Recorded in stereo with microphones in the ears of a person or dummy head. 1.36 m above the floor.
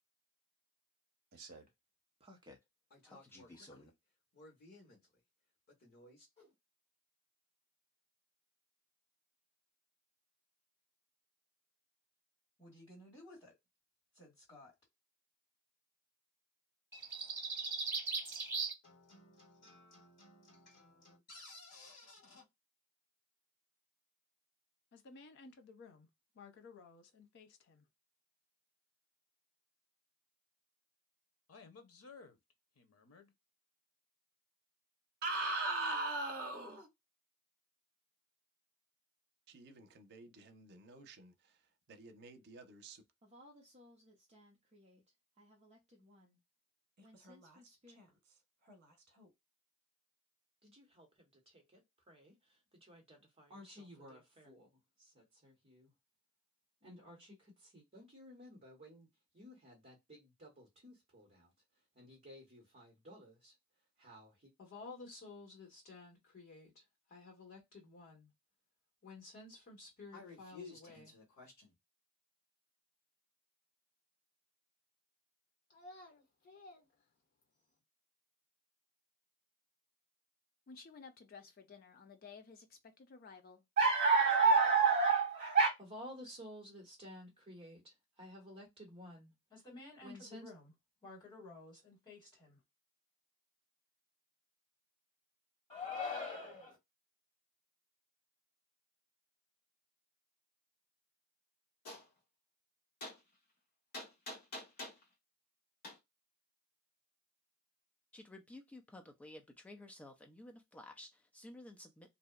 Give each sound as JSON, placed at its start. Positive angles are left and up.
{"t": 1.3, "sound": "a man speaking", "side_deg": -65, "distance_m": 0.9}
{"t": 2.9, "sound": "a man speaking", "side_deg": 50, "distance_m": 1.2}
{"t": 6.4, "sound": "a whoosh", "side_deg": 30, "distance_m": 1.8}
{"t": 12.6, "sound": "a woman speaking", "side_deg": 25, "distance_m": 1.8}
{"t": 16.9, "sound": "a bird", "side_deg": -10, "distance_m": 0.7}
{"t": 18.8, "sound": "a guitar", "side_deg": 45, "distance_m": 1.5}
{"t": 21.3, "sound": "a cupboard door", "side_deg": 70, "distance_m": 1.6}
{"t": 24.9, "sound": "a woman speaking", "side_deg": 70, "distance_m": 0.7}
{"t": 31.5, "sound": "a man speaking", "side_deg": 80, "distance_m": 0.8}
{"t": 35.2, "sound": "a scream", "side_deg": -45, "distance_m": 0.7}
{"t": 39.5, "sound": "a man speaking", "side_deg": -60, "distance_m": 0.6}
{"t": 43.2, "sound": "a woman speaking", "side_deg": -40, "distance_m": 0.6}
{"t": 47.0, "sound": "a woman speaking", "side_deg": -60, "distance_m": 1.2}
{"t": 50.6, "sound": "a woman speaking", "side_deg": -35, "distance_m": 0.9}
{"t": 53.5, "sound": "a woman speaking", "side_deg": -35, "distance_m": 0.9}
{"t": 57.9, "sound": "a man speaking", "side_deg": -45, "distance_m": 0.9}
{"t": 64.6, "sound": "a woman speaking", "side_deg": 50, "distance_m": 1.4}
{"t": 70.1, "sound": "a man speaking", "side_deg": 60, "distance_m": 1.4}
{"t": 75.7, "sound": "a child speaking", "side_deg": 50, "distance_m": 0.7}
{"t": 80.7, "sound": "a woman speaking", "side_deg": 50, "distance_m": 0.6}
{"t": 83.8, "sound": "a dog barking", "side_deg": -45, "distance_m": 1.2}
{"t": 85.8, "sound": "a woman speaking", "side_deg": -35, "distance_m": 1.0}
{"t": 89.5, "sound": "a woman speaking", "side_deg": 20, "distance_m": 1.7}
{"t": 95.7, "sound": "a shout", "side_deg": 30, "distance_m": 1.8}
{"t": 101.8, "sound": "a gunshot", "side_deg": 50, "distance_m": 1.1}
{"t": 108.1, "sound": "a woman speaking", "side_deg": 5, "distance_m": 0.5}